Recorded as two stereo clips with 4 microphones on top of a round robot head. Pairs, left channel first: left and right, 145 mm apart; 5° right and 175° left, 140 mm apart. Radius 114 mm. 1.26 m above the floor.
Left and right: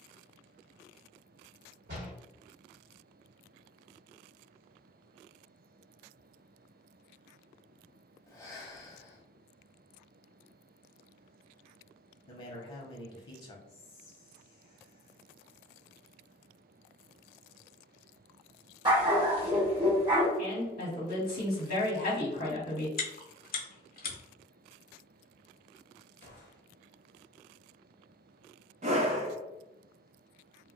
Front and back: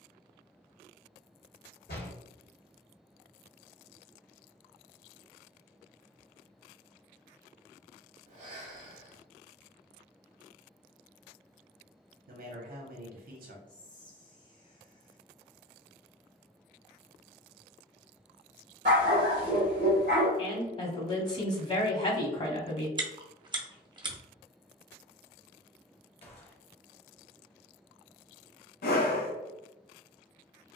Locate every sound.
1.9 s a door slam: 45° right, 1.2 m
8.3 s breathing: 155° left, 0.8 m
12.3 s a man speaking: 145° left, 0.7 m
13.7 s whispering: 30° left, 1.1 m
18.9 s a dog barking: 135° right, 0.9 m
20.4 s a woman speaking: 40° left, 1.1 m
23.0 s chewing: 115° left, 0.7 m
26.2 s a gunshot: 35° left, 0.7 m
28.8 s a scream: 35° right, 0.6 m